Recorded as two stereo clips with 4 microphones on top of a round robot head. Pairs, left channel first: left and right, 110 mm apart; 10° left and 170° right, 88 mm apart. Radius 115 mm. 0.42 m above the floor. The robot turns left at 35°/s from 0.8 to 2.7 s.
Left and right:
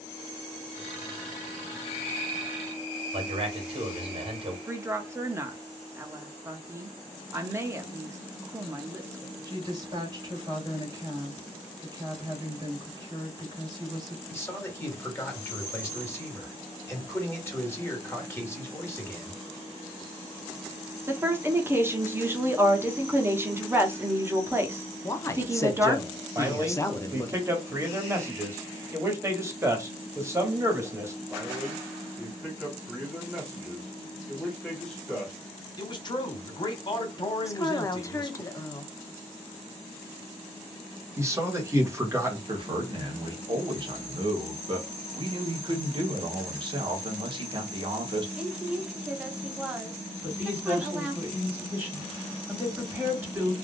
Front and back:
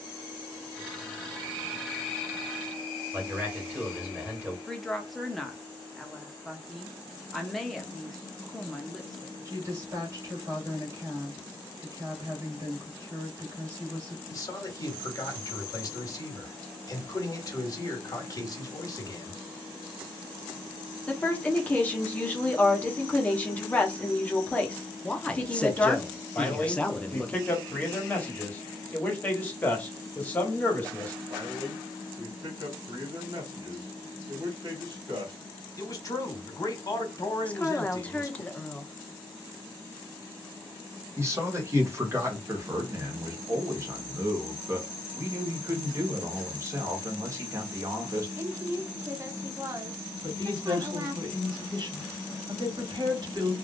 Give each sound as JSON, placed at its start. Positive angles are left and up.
{"t": 3.1, "sound": "a man speaking", "azimuth_deg": -105, "distance_m": 2.0}
{"t": 4.7, "sound": "a woman speaking", "azimuth_deg": -80, "distance_m": 0.8}
{"t": 9.4, "sound": "a woman speaking", "azimuth_deg": -130, "distance_m": 2.0}
{"t": 14.3, "sound": "a man speaking", "azimuth_deg": 30, "distance_m": 1.8}
{"t": 21.1, "sound": "a woman speaking", "azimuth_deg": -45, "distance_m": 1.0}
{"t": 25.0, "sound": "a man speaking", "azimuth_deg": 70, "distance_m": 0.8}
{"t": 26.4, "sound": "a man speaking", "azimuth_deg": -50, "distance_m": 1.5}
{"t": 31.3, "sound": "a man speaking", "azimuth_deg": -170, "distance_m": 1.8}
{"t": 35.8, "sound": "a man speaking", "azimuth_deg": 50, "distance_m": 1.5}
{"t": 37.4, "sound": "a woman speaking", "azimuth_deg": 65, "distance_m": 0.9}
{"t": 41.2, "sound": "a man speaking", "azimuth_deg": -135, "distance_m": 1.4}
{"t": 42.5, "sound": "a man speaking", "azimuth_deg": -125, "distance_m": 1.3}
{"t": 48.4, "sound": "a woman speaking", "azimuth_deg": -160, "distance_m": 0.9}
{"t": 50.2, "sound": "a woman speaking", "azimuth_deg": -155, "distance_m": 2.0}